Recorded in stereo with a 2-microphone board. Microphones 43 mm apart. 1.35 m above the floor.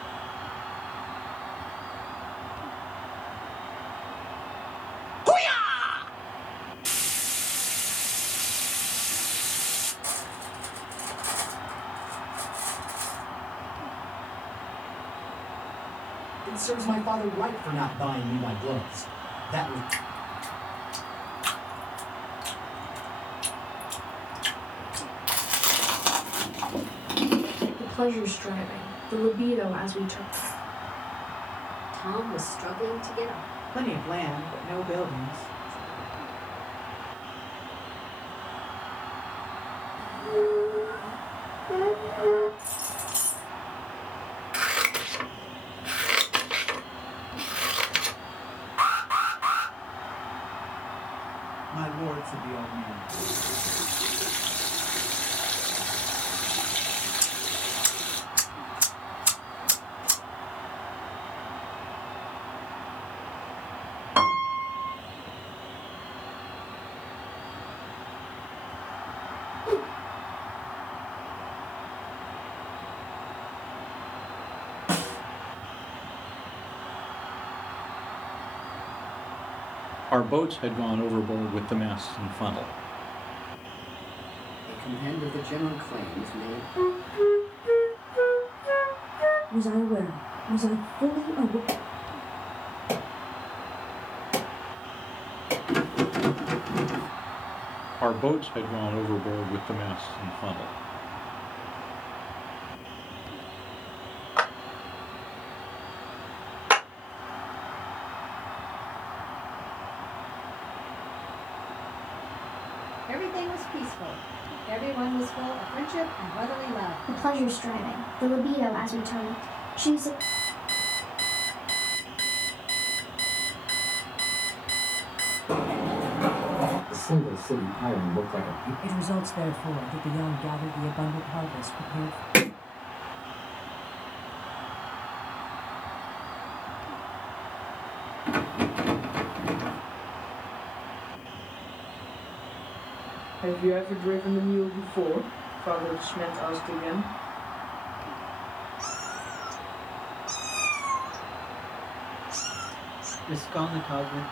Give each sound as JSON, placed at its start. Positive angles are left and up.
{"t": 5.3, "sound": "a shout", "side_deg": 0, "distance_m": 0.6}
{"t": 6.8, "sound": "frying", "side_deg": 5, "distance_m": 0.6}
{"t": 10.0, "sound": "cutlery clinking", "side_deg": -65, "distance_m": 1.1}
{"t": 16.4, "sound": "a man speaking", "side_deg": -75, "distance_m": 2.5}
{"t": 19.9, "sound": "dripping", "side_deg": -15, "distance_m": 1.6}
{"t": 25.3, "sound": "chewing", "side_deg": -35, "distance_m": 1.4}
{"t": 27.8, "sound": "a woman speaking", "side_deg": -70, "distance_m": 2.5}
{"t": 30.3, "sound": "a dropped coin", "side_deg": -60, "distance_m": 3.0}
{"t": 31.9, "sound": "a woman speaking", "side_deg": -85, "distance_m": 2.5}
{"t": 33.7, "sound": "a woman speaking", "side_deg": 30, "distance_m": 0.9}
{"t": 40.0, "sound": "a squeak", "side_deg": -60, "distance_m": 1.1}
{"t": 42.6, "sound": "keys jangling", "side_deg": -35, "distance_m": 2.5}
{"t": 44.5, "sound": "scissors", "side_deg": -25, "distance_m": 0.5}
{"t": 48.8, "sound": "an alarm", "side_deg": -55, "distance_m": 1.2}
{"t": 51.7, "sound": "a woman speaking", "side_deg": -80, "distance_m": 1.7}
{"t": 53.1, "sound": "a running tap", "side_deg": 25, "distance_m": 0.8}
{"t": 57.2, "sound": "ticking", "side_deg": -35, "distance_m": 3.0}
{"t": 64.2, "sound": "a piano", "side_deg": -55, "distance_m": 1.6}
{"t": 69.7, "sound": "a whoosh", "side_deg": 25, "distance_m": 0.6}
{"t": 74.9, "sound": "a snare drum", "side_deg": -65, "distance_m": 1.0}
{"t": 80.1, "sound": "a man speaking", "side_deg": -10, "distance_m": 0.6}
{"t": 84.7, "sound": "a man speaking", "side_deg": -70, "distance_m": 1.4}
{"t": 86.8, "sound": "a flute", "side_deg": 45, "distance_m": 0.6}
{"t": 89.5, "sound": "a woman speaking", "side_deg": -55, "distance_m": 0.7}
{"t": 91.7, "sound": "an alarm", "side_deg": -75, "distance_m": 1.9}
{"t": 95.7, "sound": "a rattle", "side_deg": 0, "distance_m": 0.8}
{"t": 98.0, "sound": "a man speaking", "side_deg": 25, "distance_m": 0.5}
{"t": 104.4, "sound": "a clap", "side_deg": 30, "distance_m": 1.3}
{"t": 106.7, "sound": "a clap", "side_deg": -40, "distance_m": 1.0}
{"t": 113.1, "sound": "a woman speaking", "side_deg": -80, "distance_m": 0.9}
{"t": 117.1, "sound": "a woman speaking", "side_deg": -60, "distance_m": 1.2}
{"t": 120.2, "sound": "an alarm clock", "side_deg": 35, "distance_m": 0.9}
{"t": 125.5, "sound": "running footsteps", "side_deg": -55, "distance_m": 2.0}
{"t": 126.9, "sound": "a man speaking", "side_deg": -90, "distance_m": 1.8}
{"t": 128.8, "sound": "a woman speaking", "side_deg": 80, "distance_m": 0.7}
{"t": 132.3, "sound": "hammering", "side_deg": -35, "distance_m": 3.0}
{"t": 138.3, "sound": "a rattle", "side_deg": -35, "distance_m": 0.6}
{"t": 143.4, "sound": "a woman speaking", "side_deg": -45, "distance_m": 1.9}
{"t": 148.8, "sound": "a cat meowing", "side_deg": 15, "distance_m": 2.0}
{"t": 153.3, "sound": "a man speaking", "side_deg": -20, "distance_m": 0.9}